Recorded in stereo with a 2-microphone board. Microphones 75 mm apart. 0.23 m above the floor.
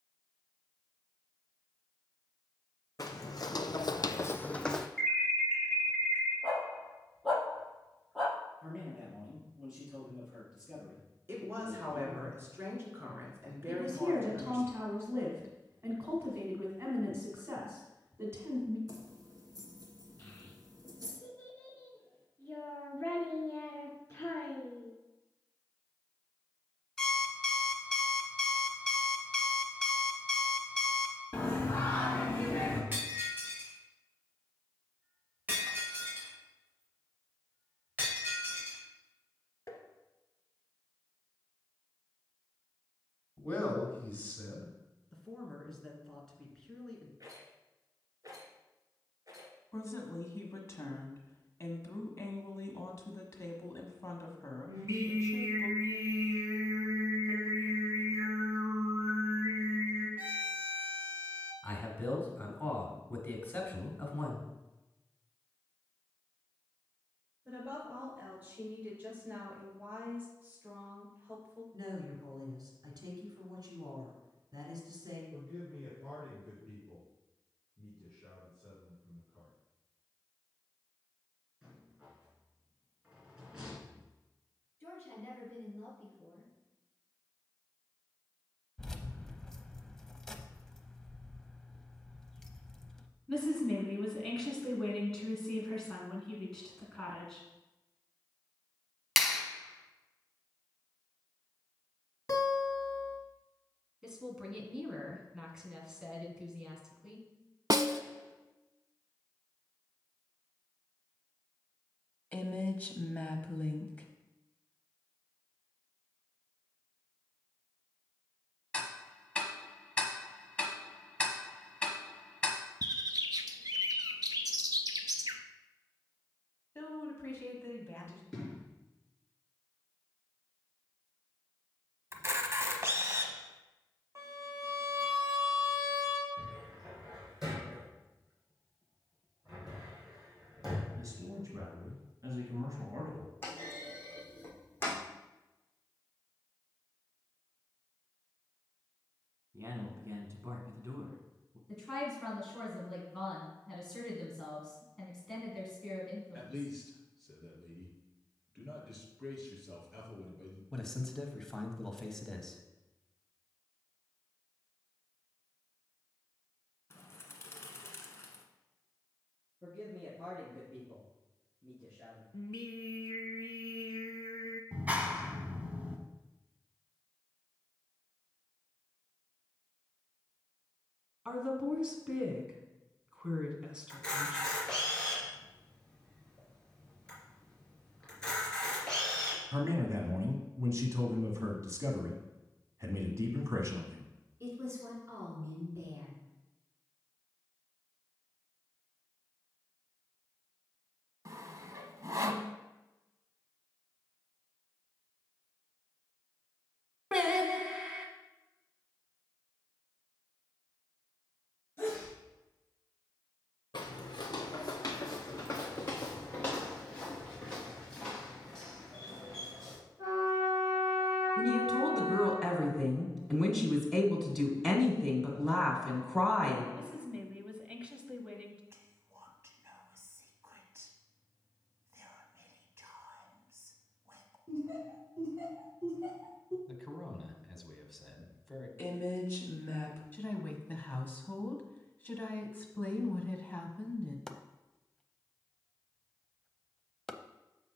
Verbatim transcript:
remained that morning when she told him of her discovery. It was, however, a strange occurrence and It very was hard here to that Tom understand. Towers lived and cultivated with eminent success the tenth. Me- You're running out of time. Well, he said. The former is then thought to be purely. In- Presently he returned and threw angrily onto the table in front of her the checkbook. I have bills on all, with the exception of one. But above all else, she needed just now a wise, strong, helpful. No, Your Holiness, I take you for what you are. That is to say, Forgive me at parting, good people, Mitya shouted suddenly from the cart. George had never been in love before. Missus Maylie was anxiously waiting to receive her son when he reached the cottage. This will bring it nearer, Maxineff said enthusiastically. Image map link. Don't appreciate the advantage. This warrants battery as a commercial article. The animal began to bark at the door. The tribes around the shores of Lake Van had asserted themselves and extended their sphere of influence. At least, said that lady, do not disgrace yourself, Ethelwyn, by... What a sensitive, refined little face it is. Forgive me at parting, good people, Mitya shouted. Are the boys big? Queried Esther. Her manner that morning, when she told him of her discovery, had made a deep impression on him. It was what all men bear. When he had told the girl everything, and when she was able to do anything but laugh and cry... Missus Maylie was anxiously waiting. Do you want to know a secret? There are many times when... The corona, as we have said, very... Image map. Should I wake the household? Should I explain what had happened? And...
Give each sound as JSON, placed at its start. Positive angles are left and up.
{"t": 3.0, "sound": "footsteps", "side_deg": 50, "distance_m": 1.0}
{"t": 5.0, "sound": "an alarm", "side_deg": 5, "distance_m": 3.5}
{"t": 6.4, "sound": "a dog barking", "side_deg": 0, "distance_m": 3.0}
{"t": 8.6, "sound": "a man speaking", "side_deg": -5, "distance_m": 4.0}
{"t": 11.3, "sound": "a woman speaking", "side_deg": -30, "distance_m": 3.0}
{"t": 13.7, "sound": "a woman speaking", "side_deg": -40, "distance_m": 1.7}
{"t": 18.9, "sound": "keys jangling", "side_deg": -60, "distance_m": 1.7}
{"t": 20.2, "sound": "a child speaking", "side_deg": 30, "distance_m": 2.5}
{"t": 27.0, "sound": "an alarm clock", "side_deg": 10, "distance_m": 0.9}
{"t": 31.3, "sound": "singing", "side_deg": 25, "distance_m": 1.6}
{"t": 32.9, "sound": "breaking glass", "side_deg": -20, "distance_m": 4.0}
{"t": 39.7, "sound": "tapping", "side_deg": 50, "distance_m": 1.4}
{"t": 43.4, "sound": "a man speaking", "side_deg": 25, "distance_m": 1.9}
{"t": 45.1, "sound": "a man speaking", "side_deg": 5, "distance_m": 2.0}
{"t": 47.2, "sound": "a rattle", "side_deg": -50, "distance_m": 2.5}
{"t": 49.7, "sound": "a woman speaking", "side_deg": 45, "distance_m": 1.4}
{"t": 54.7, "sound": "singing", "side_deg": -50, "distance_m": 2.5}
{"t": 60.2, "sound": "a violin", "side_deg": -25, "distance_m": 1.5}
{"t": 61.6, "sound": "a man speaking", "side_deg": 30, "distance_m": 1.7}
{"t": 67.5, "sound": "a woman speaking", "side_deg": -20, "distance_m": 4.0}
{"t": 71.7, "sound": "a woman speaking", "side_deg": -65, "distance_m": 2.5}
{"t": 75.3, "sound": "a man speaking", "side_deg": 0, "distance_m": 3.0}
{"t": 81.6, "sound": "a rattle", "side_deg": -10, "distance_m": 3.0}
{"t": 84.8, "sound": "a woman speaking", "side_deg": 30, "distance_m": 4.0}
{"t": 88.8, "sound": "keys jangling", "side_deg": 5, "distance_m": 0.7}
{"t": 93.3, "sound": "a woman speaking", "side_deg": 5, "distance_m": 1.8}
{"t": 99.2, "sound": "a clap", "side_deg": 0, "distance_m": 1.2}
{"t": 102.3, "sound": "a guitar", "side_deg": 45, "distance_m": 1.4}
{"t": 104.0, "sound": "a woman speaking", "side_deg": -10, "distance_m": 2.0}
{"t": 107.7, "sound": "a snare drum", "side_deg": -60, "distance_m": 0.5}
{"t": 112.3, "sound": "a woman speaking", "side_deg": 20, "distance_m": 0.9}
{"t": 118.7, "sound": "ticking", "side_deg": 15, "distance_m": 1.1}
{"t": 122.8, "sound": "a bird", "side_deg": -65, "distance_m": 0.7}
{"t": 126.8, "sound": "a woman speaking", "side_deg": 35, "distance_m": 1.7}
{"t": 128.3, "sound": "an explosion", "side_deg": 5, "distance_m": 3.5}
{"t": 132.1, "sound": "a camera shutter", "side_deg": -40, "distance_m": 0.8}
{"t": 134.2, "sound": "a violin", "side_deg": -40, "distance_m": 3.0}
{"t": 136.4, "sound": "a cupboard door", "side_deg": -5, "distance_m": 3.0}
{"t": 140.9, "sound": "a man speaking", "side_deg": -45, "distance_m": 3.0}
{"t": 143.4, "sound": "a clunk", "side_deg": 30, "distance_m": 3.0}
{"t": 149.5, "sound": "a man speaking", "side_deg": -40, "distance_m": 1.9}
{"t": 151.7, "sound": "a woman speaking", "side_deg": 5, "distance_m": 1.8}
{"t": 156.3, "sound": "a man speaking", "side_deg": 0, "distance_m": 3.0}
{"t": 160.7, "sound": "a man speaking", "side_deg": 5, "distance_m": 1.0}
{"t": 166.9, "sound": "a bird", "side_deg": 40, "distance_m": 1.0}
{"t": 169.6, "sound": "a man speaking", "side_deg": -10, "distance_m": 4.0}
{"t": 172.3, "sound": "singing", "side_deg": 80, "distance_m": 0.6}
{"t": 174.7, "sound": "a clap", "side_deg": -20, "distance_m": 1.1}
{"t": 181.2, "sound": "a woman speaking", "side_deg": -10, "distance_m": 1.6}
{"t": 183.9, "sound": "a camera shutter", "side_deg": 10, "distance_m": 3.0}
{"t": 189.5, "sound": "a man speaking", "side_deg": -45, "distance_m": 1.4}
{"t": 194.4, "sound": "a woman speaking", "side_deg": -40, "distance_m": 3.0}
{"t": 201.2, "sound": "sawing", "side_deg": -50, "distance_m": 0.6}
{"t": 207.1, "sound": "singing", "side_deg": -10, "distance_m": 1.2}
{"t": 211.8, "sound": "a sneeze", "side_deg": 30, "distance_m": 3.5}
{"t": 213.7, "sound": "footsteps", "side_deg": 85, "distance_m": 1.3}
{"t": 220.0, "sound": "a trumpet", "side_deg": -50, "distance_m": 3.0}
{"t": 221.4, "sound": "a woman speaking", "side_deg": 5, "distance_m": 1.4}
{"t": 226.7, "sound": "a woman speaking", "side_deg": -15, "distance_m": 1.1}
{"t": 228.7, "sound": "whispering", "side_deg": -35, "distance_m": 1.2}
{"t": 234.5, "sound": "laughter", "side_deg": -35, "distance_m": 2.0}
{"t": 236.7, "sound": "a man speaking", "side_deg": 0, "distance_m": 1.2}
{"t": 238.8, "sound": "a woman speaking", "side_deg": 30, "distance_m": 2.5}
{"t": 240.1, "sound": "a woman speaking", "side_deg": 25, "distance_m": 1.2}
{"t": 244.3, "sound": "chopping", "side_deg": 5, "distance_m": 0.5}